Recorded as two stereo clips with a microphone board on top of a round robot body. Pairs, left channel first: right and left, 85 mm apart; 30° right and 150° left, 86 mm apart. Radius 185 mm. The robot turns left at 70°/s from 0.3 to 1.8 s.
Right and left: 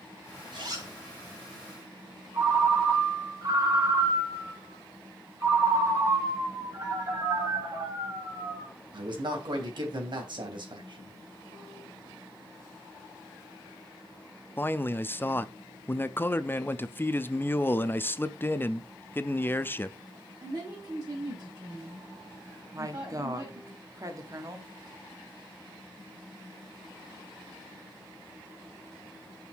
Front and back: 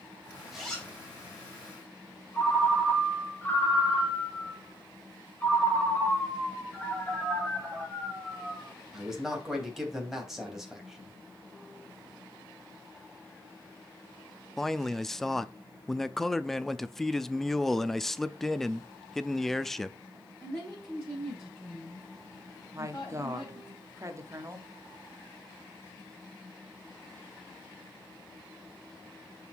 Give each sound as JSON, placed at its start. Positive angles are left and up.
{"t": 0.5, "sound": "a zipper", "azimuth_deg": 65, "distance_m": 5.0}
{"t": 2.3, "sound": "a ringtone", "azimuth_deg": 40, "distance_m": 5.0}
{"t": 8.9, "sound": "a man speaking", "azimuth_deg": 65, "distance_m": 3.0}
{"t": 14.6, "sound": "a man speaking", "azimuth_deg": -110, "distance_m": 0.8}
{"t": 20.4, "sound": "a woman speaking", "azimuth_deg": 40, "distance_m": 4.0}
{"t": 22.7, "sound": "a woman speaking", "azimuth_deg": 115, "distance_m": 1.5}